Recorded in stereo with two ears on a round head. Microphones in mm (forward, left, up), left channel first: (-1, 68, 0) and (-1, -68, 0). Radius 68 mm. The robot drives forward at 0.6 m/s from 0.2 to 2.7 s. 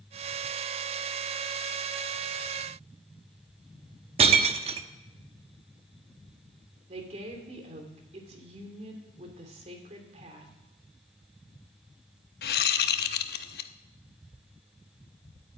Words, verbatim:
They gave the oak its union with the sacred path.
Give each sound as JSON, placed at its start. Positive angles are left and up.
{"t": 4.2, "sound": "breaking glass", "side_deg": -40, "distance_m": 0.8}
{"t": 6.9, "sound": "a woman speaking", "side_deg": -45, "distance_m": 2.5}
{"t": 12.4, "sound": "a whoosh", "side_deg": 70, "distance_m": 0.8}